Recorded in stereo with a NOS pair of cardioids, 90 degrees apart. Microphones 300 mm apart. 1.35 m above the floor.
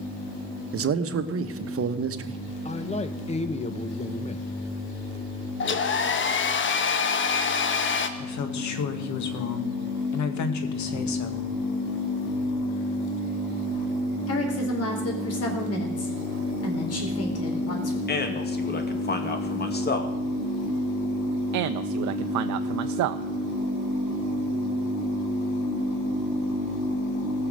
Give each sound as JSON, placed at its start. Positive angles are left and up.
{"t": 0.7, "sound": "a man speaking", "azimuth_deg": -50, "distance_m": 1.2}
{"t": 2.6, "sound": "a man speaking", "azimuth_deg": 20, "distance_m": 1.1}
{"t": 5.6, "sound": "a hair dryer", "azimuth_deg": 40, "distance_m": 1.2}
{"t": 8.2, "sound": "a woman speaking", "azimuth_deg": 70, "distance_m": 1.9}
{"t": 14.3, "sound": "a woman speaking", "azimuth_deg": 55, "distance_m": 4.0}
{"t": 18.1, "sound": "a man speaking", "azimuth_deg": 35, "distance_m": 2.5}
{"t": 21.5, "sound": "a man speaking", "azimuth_deg": -70, "distance_m": 0.5}